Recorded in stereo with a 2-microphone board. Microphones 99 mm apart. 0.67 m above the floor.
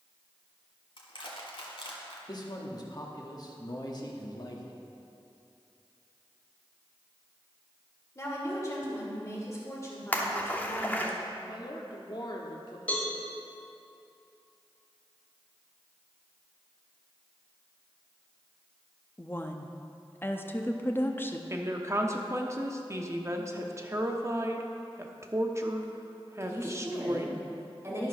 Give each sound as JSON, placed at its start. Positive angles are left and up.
{"t": 1.0, "sound": "crushing", "side_deg": 55, "distance_m": 1.7}
{"t": 2.3, "sound": "a man speaking", "side_deg": 45, "distance_m": 1.2}
{"t": 8.2, "sound": "a woman speaking", "side_deg": 30, "distance_m": 2.0}
{"t": 10.1, "sound": "a splash", "side_deg": 20, "distance_m": 1.0}
{"t": 11.5, "sound": "a woman speaking", "side_deg": 50, "distance_m": 1.1}
{"t": 12.9, "sound": "a cowbell", "side_deg": 15, "distance_m": 2.0}
{"t": 19.2, "sound": "a woman speaking", "side_deg": 20, "distance_m": 0.6}
{"t": 21.5, "sound": "a woman speaking", "side_deg": -30, "distance_m": 0.9}
{"t": 26.4, "sound": "a woman speaking", "side_deg": -25, "distance_m": 2.5}